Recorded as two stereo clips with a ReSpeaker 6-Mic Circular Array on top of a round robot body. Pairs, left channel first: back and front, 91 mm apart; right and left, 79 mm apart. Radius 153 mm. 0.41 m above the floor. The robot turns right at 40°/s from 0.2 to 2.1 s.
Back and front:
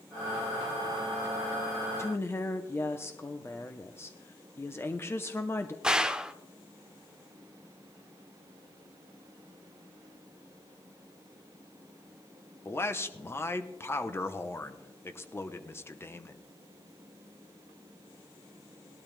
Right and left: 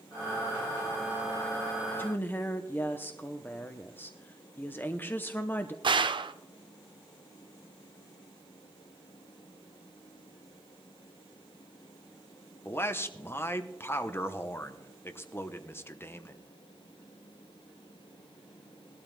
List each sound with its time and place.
2.0 s a woman speaking: 140° right, 0.9 m; by 5.7 s 135° right, 0.9 m
5.8 s a gunshot: 85° left, 0.6 m
12.7 s a man speaking: 130° right, 1.0 m